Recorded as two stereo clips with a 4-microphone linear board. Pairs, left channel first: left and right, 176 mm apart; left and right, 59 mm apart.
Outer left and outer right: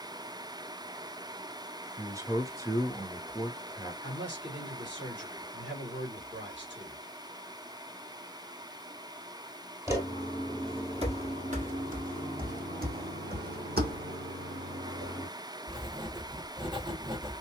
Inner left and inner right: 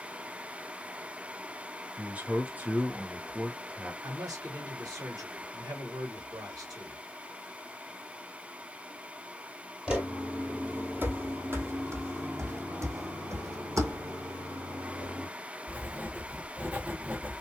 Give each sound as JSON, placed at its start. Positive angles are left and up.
{"t": 2.0, "sound": "a man speaking", "side_deg": -20, "distance_m": 1.0}
{"t": 4.0, "sound": "a man speaking", "side_deg": -80, "distance_m": 2.5}
{"t": 9.9, "sound": "footsteps", "side_deg": -15, "distance_m": 1.5}
{"t": 15.7, "sound": "writing", "side_deg": -25, "distance_m": 1.2}